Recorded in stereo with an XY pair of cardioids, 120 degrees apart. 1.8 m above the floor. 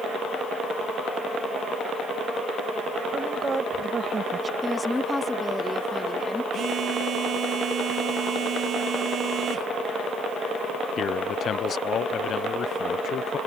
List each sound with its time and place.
3.1 s a woman speaking: 25° right
4.6 s a woman speaking: 15° left
6.5 s a phone buzzing: 50° right
11.0 s a man speaking: 50° left